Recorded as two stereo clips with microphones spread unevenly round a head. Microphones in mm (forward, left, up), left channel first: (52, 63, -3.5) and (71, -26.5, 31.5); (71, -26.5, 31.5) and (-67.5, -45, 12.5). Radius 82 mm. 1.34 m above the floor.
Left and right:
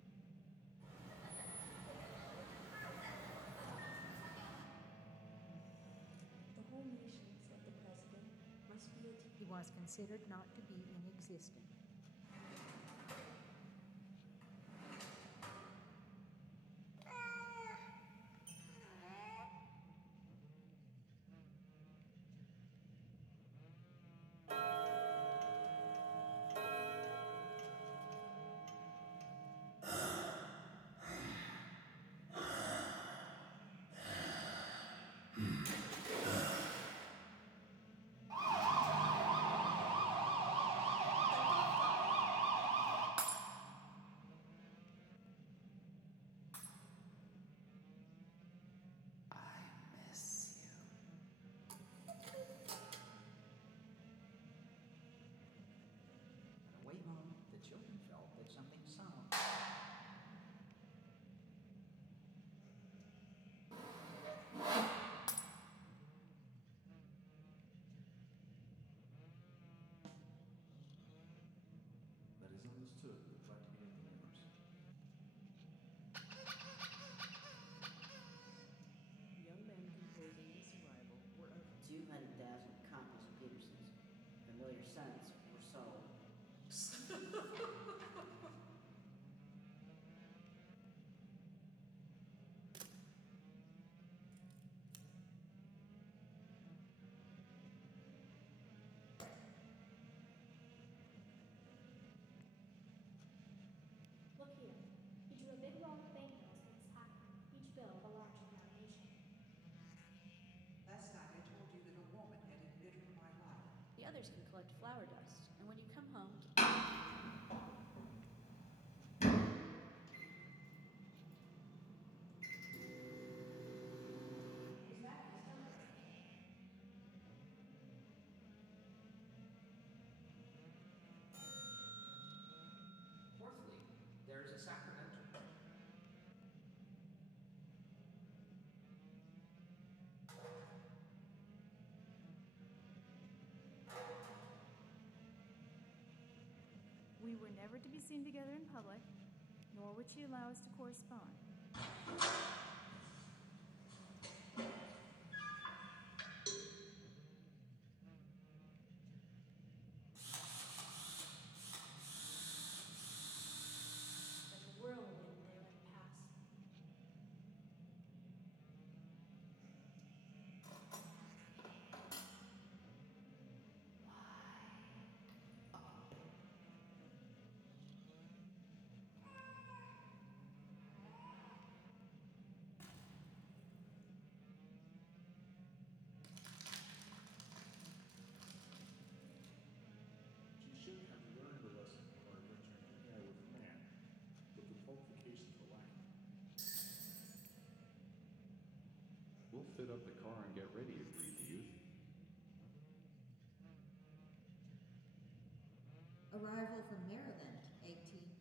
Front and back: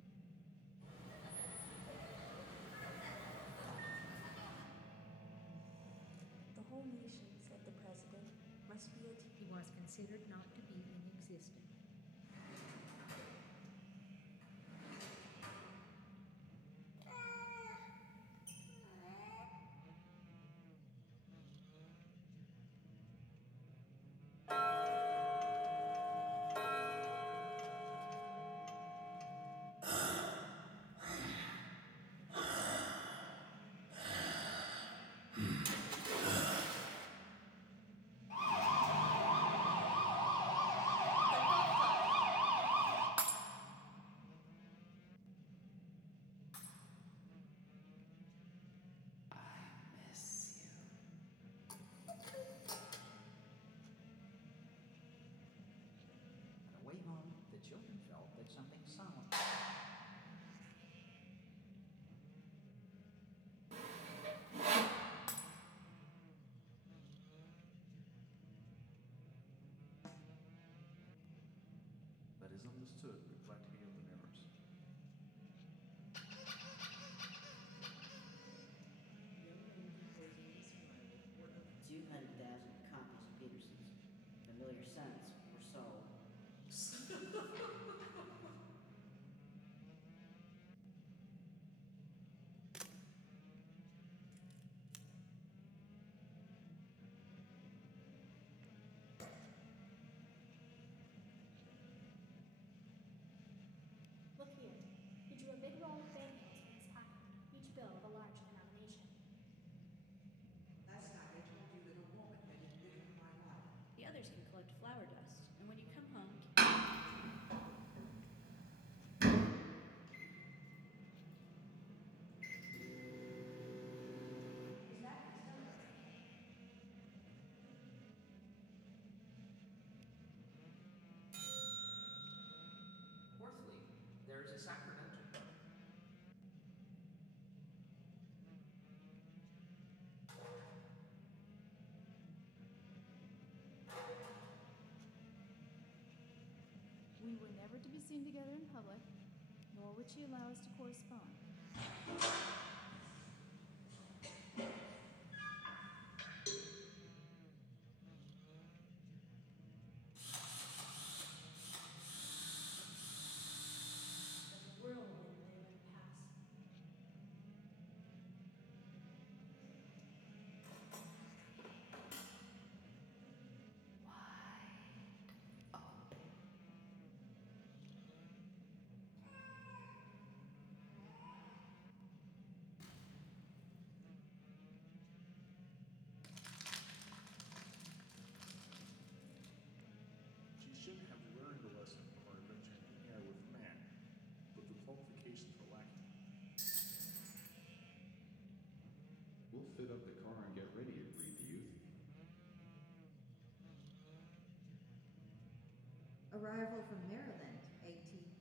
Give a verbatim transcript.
The whole nation, said the president, must feel to he was considered not to be in existence. The children felt that something solemn. That is understood reflecting in the mirrors. Young men composing this arrival were of two hundred thousand copies of Peterson's Familiar Sons were sold. Look here. You drew a big roll of banknotes in this packet, each bill of a large denomination. Last night I told you that a woman had embittered my life. The others can collect flower dust, and when you come home... Is that his number? Fourthly, there is a sacramental. We were never to be seen together in public, nor would she allow us to correspond. There's a whirlwind there in the past. Should have learned the lesson of our adventure in the air with man, but the qualifications are lacking. We'll fit up the car and get ready, agreed the youth. Arrival from Maryland, eighteen.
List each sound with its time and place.
0.8 s laughter: 20° right, 5 m
3.6 s a microwave: 125° left, 0.7 m
6.5 s a woman speaking: 100° right, 1.4 m
9.4 s a woman speaking: 40° left, 0.6 m
12.2 s a drawer: 15° left, 4.5 m
17.0 s a cat meowing: straight ahead, 1.1 m
18.5 s a squeak: 60° right, 6.5 m
24.5 s ticking: 80° right, 1.0 m
29.8 s a gasp: 120° right, 1.7 m
35.6 s a splash: 115° right, 3 m
38.3 s a siren: 25° right, 2.5 m; by 43.1 s 100° right, 1.9 m
43.2 s breaking glass: 90° right, 1.4 m
46.5 s breaking glass: 30° left, 5 m
49.3 s whispering: 55° left, 1.0 m
51.7 s a chime: 55° right, 1.0 m
56.7 s a man speaking: 50° right, 1.7 m
59.3 s a clap: 40° left, 4 m
63.7 s sawing: 130° right, 1.0 m
65.3 s breaking glass: 50° left, 0.7 m
70.0 s a snare drum: 65° right, 0.6 m
72.4 s a man speaking: 75° right, 2 m
76.1 s a squeak: 20° right, 1.5 m
79.4 s a woman speaking: 30° left, 0.8 m
81.8 s a man speaking: 35° right, 2.5 m
86.7 s a giggle: 5° right, 2.5 m
92.7 s a camera shutter: 85° right, 0.6 m
99.2 s a clap: 65° left, 3 m
104.4 s a woman speaking: 105° right, 3 m
110.9 s a woman speaking: 10° left, 6.5 m
114.0 s a woman speaking: 25° right, 1.1 m
116.6 s a door slam: 150° left, 0.8 m
120.1 s a microwave: 45° left, 2.5 m
124.8 s a woman speaking: 60° right, 7 m
131.3 s a bell: 150° right, 0.8 m
133.4 s a man speaking: 55° right, 4.5 m
135.3 s a gunshot: 170° right, 1.0 m
140.3 s dishes clattering: 25° right, 5 m
147.2 s a woman speaking: 70° left, 0.5 m
151.7 s a dog barking: 55° left, 5 m
156.5 s a cowbell: 35° right, 1.8 m
160.2 s a drill: 25° right, 6 m
164.5 s a woman speaking: 15° left, 5 m
170.6 s cutlery clinking: 45° left, 1.6 m
174.0 s whispering: 95° right, 1.8 m
179.1 s a cat meowing: 10° right, 7.5 m
182.8 s an explosion: 30° left, 1.8 m
186.2 s crumpling: 75° right, 1.4 m
190.6 s a man speaking: 105° right, 2.5 m
196.6 s a bell: 100° right, 3 m
199.5 s a man speaking: 5° left, 1.2 m
201.1 s keys jangling: 5° left, 1.2 m
206.3 s a woman speaking: 80° left, 1.5 m